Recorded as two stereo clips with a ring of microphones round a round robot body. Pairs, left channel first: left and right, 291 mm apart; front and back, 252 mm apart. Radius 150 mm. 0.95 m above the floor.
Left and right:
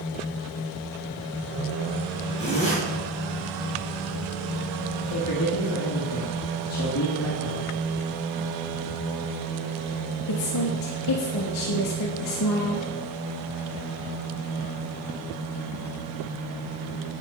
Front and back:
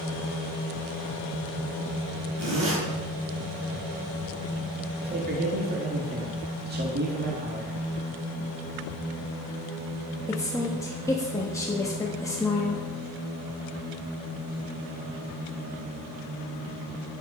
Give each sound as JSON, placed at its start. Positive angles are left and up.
{"t": 2.4, "sound": "a zipper", "azimuth_deg": 160, "distance_m": 5.0}
{"t": 5.0, "sound": "a man speaking", "azimuth_deg": 130, "distance_m": 1.8}
{"t": 10.3, "sound": "a woman speaking", "azimuth_deg": 80, "distance_m": 1.4}